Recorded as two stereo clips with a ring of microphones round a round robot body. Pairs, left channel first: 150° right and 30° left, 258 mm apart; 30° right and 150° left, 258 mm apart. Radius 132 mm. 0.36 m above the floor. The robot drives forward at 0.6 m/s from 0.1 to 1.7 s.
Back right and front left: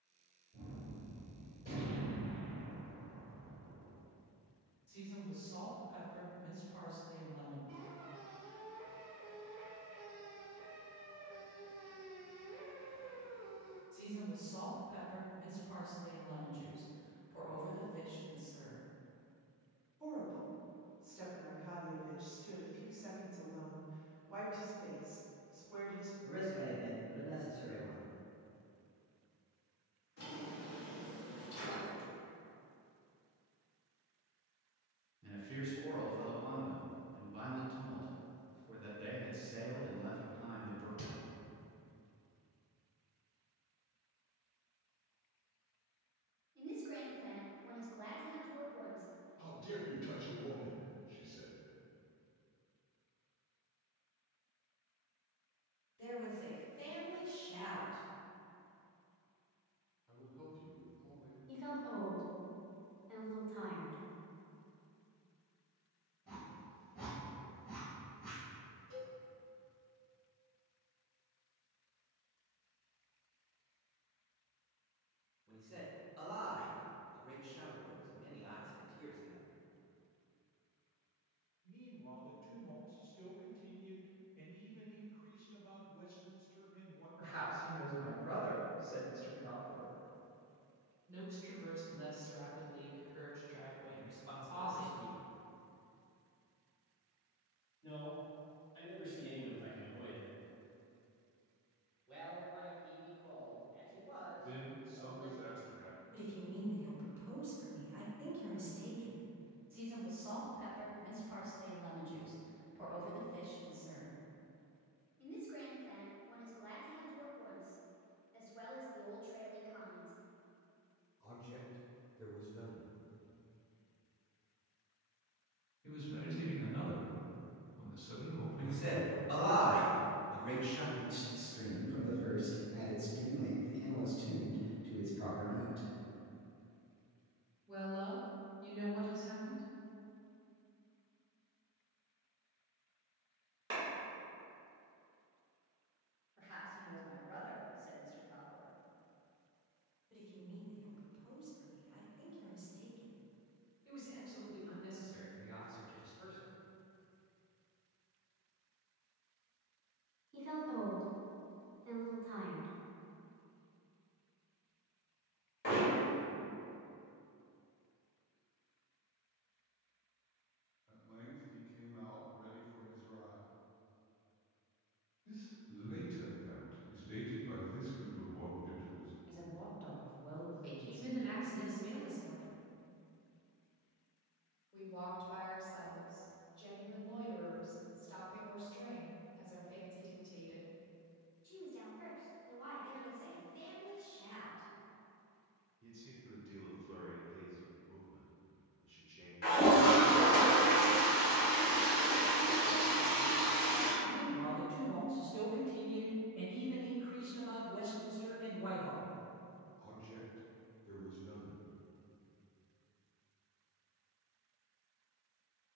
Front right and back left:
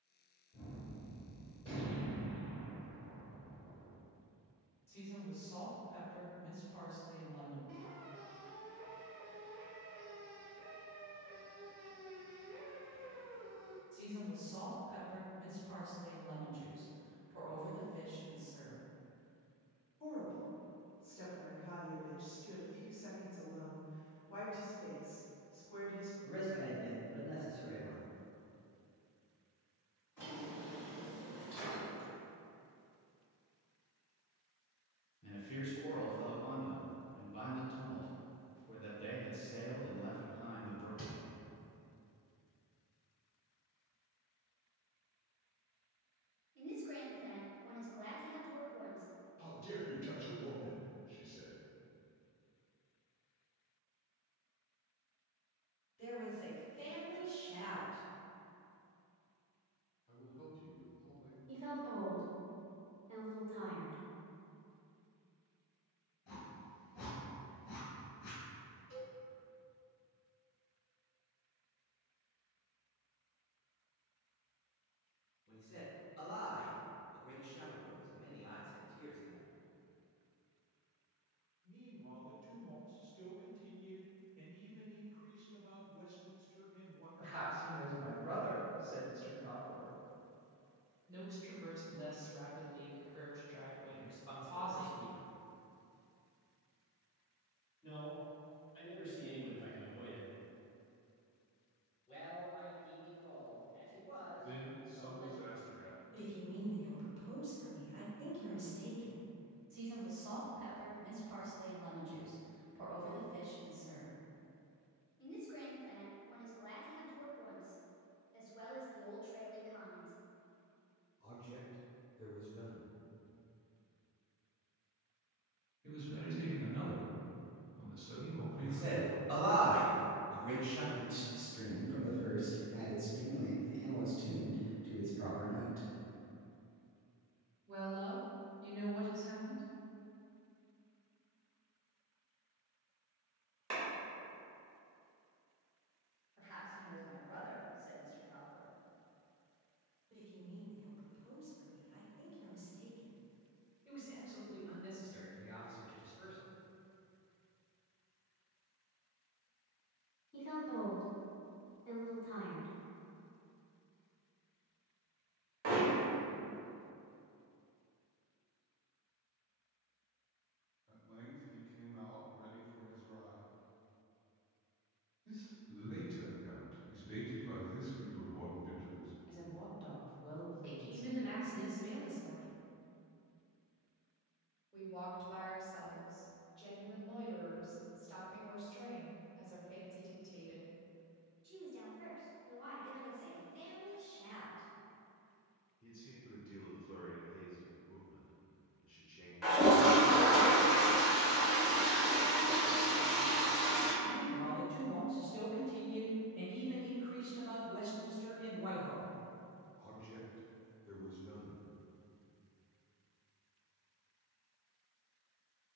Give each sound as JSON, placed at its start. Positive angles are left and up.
{"t": 0.5, "sound": "a gunshot", "azimuth_deg": -85, "distance_m": 1.8}
{"t": 4.9, "sound": "a woman speaking", "azimuth_deg": -110, "distance_m": 1.6}
{"t": 7.7, "sound": "a squeak", "azimuth_deg": 100, "distance_m": 0.5}
{"t": 13.9, "sound": "a woman speaking", "azimuth_deg": 160, "distance_m": 1.3}
{"t": 20.0, "sound": "a woman speaking", "azimuth_deg": -50, "distance_m": 0.9}
{"t": 26.2, "sound": "a man speaking", "azimuth_deg": -145, "distance_m": 1.7}
{"t": 30.2, "sound": "a drawer", "azimuth_deg": -115, "distance_m": 1.8}
{"t": 35.2, "sound": "a man speaking", "azimuth_deg": -5, "distance_m": 0.8}
{"t": 41.0, "sound": "a thud", "azimuth_deg": -120, "distance_m": 2.0}
{"t": 46.5, "sound": "a woman speaking", "azimuth_deg": 100, "distance_m": 1.0}
{"t": 49.4, "sound": "a man speaking", "azimuth_deg": -135, "distance_m": 1.2}
{"t": 56.0, "sound": "a woman speaking", "azimuth_deg": -85, "distance_m": 1.4}
{"t": 60.1, "sound": "a man speaking", "azimuth_deg": -65, "distance_m": 0.8}
{"t": 61.5, "sound": "a woman speaking", "azimuth_deg": 115, "distance_m": 1.0}
{"t": 66.3, "sound": "a whoosh", "azimuth_deg": -65, "distance_m": 0.8}
{"t": 68.9, "sound": "a cowbell", "azimuth_deg": 160, "distance_m": 2.0}
{"t": 75.5, "sound": "a man speaking", "azimuth_deg": -60, "distance_m": 1.1}
{"t": 81.6, "sound": "a man speaking", "azimuth_deg": -175, "distance_m": 1.0}
{"t": 87.2, "sound": "a woman speaking", "azimuth_deg": -160, "distance_m": 1.2}
{"t": 91.1, "sound": "a woman speaking", "azimuth_deg": 95, "distance_m": 0.9}
{"t": 93.9, "sound": "a man speaking", "azimuth_deg": -80, "distance_m": 1.7}
{"t": 97.8, "sound": "a man speaking", "azimuth_deg": -90, "distance_m": 1.6}
{"t": 102.1, "sound": "a man speaking", "azimuth_deg": -55, "distance_m": 1.1}
{"t": 104.4, "sound": "a man speaking", "azimuth_deg": 15, "distance_m": 0.8}
{"t": 106.1, "sound": "a woman speaking", "azimuth_deg": 105, "distance_m": 1.1}
{"t": 109.7, "sound": "a woman speaking", "azimuth_deg": 110, "distance_m": 1.6}
{"t": 115.2, "sound": "a woman speaking", "azimuth_deg": -80, "distance_m": 0.8}
{"t": 121.2, "sound": "a man speaking", "azimuth_deg": -75, "distance_m": 2.0}
{"t": 125.8, "sound": "a man speaking", "azimuth_deg": -175, "distance_m": 1.4}
{"t": 128.6, "sound": "a man speaking", "azimuth_deg": -140, "distance_m": 1.9}
{"t": 130.9, "sound": "a man speaking", "azimuth_deg": 170, "distance_m": 1.5}
{"t": 137.7, "sound": "a woman speaking", "azimuth_deg": 115, "distance_m": 1.4}
{"t": 143.7, "sound": "a clap", "azimuth_deg": 95, "distance_m": 1.4}
{"t": 146.4, "sound": "a woman speaking", "azimuth_deg": 100, "distance_m": 1.5}
{"t": 150.1, "sound": "a woman speaking", "azimuth_deg": 115, "distance_m": 1.0}
{"t": 153.8, "sound": "a man speaking", "azimuth_deg": -135, "distance_m": 1.5}
{"t": 160.3, "sound": "a woman speaking", "azimuth_deg": -5, "distance_m": 0.8}
{"t": 165.6, "sound": "hammering", "azimuth_deg": 170, "distance_m": 0.8}
{"t": 170.9, "sound": "a man speaking", "azimuth_deg": 165, "distance_m": 1.3}
{"t": 175.2, "sound": "a man speaking", "azimuth_deg": -120, "distance_m": 1.9}
{"t": 179.3, "sound": "a woman speaking", "azimuth_deg": -80, "distance_m": 0.8}
{"t": 180.6, "sound": "a woman speaking", "azimuth_deg": -60, "distance_m": 1.2}
{"t": 184.7, "sound": "a woman speaking", "azimuth_deg": -120, "distance_m": 1.3}
{"t": 191.4, "sound": "a woman speaking", "azimuth_deg": 170, "distance_m": 1.2}
{"t": 192.8, "sound": "a woman speaking", "azimuth_deg": 145, "distance_m": 0.9}
{"t": 195.8, "sound": "a man speaking", "azimuth_deg": 0, "distance_m": 0.9}
{"t": 199.4, "sound": "a toilet flushing", "azimuth_deg": -120, "distance_m": 0.8}
{"t": 204.0, "sound": "a man speaking", "azimuth_deg": 180, "distance_m": 1.0}
{"t": 209.8, "sound": "a man speaking", "azimuth_deg": -140, "distance_m": 0.9}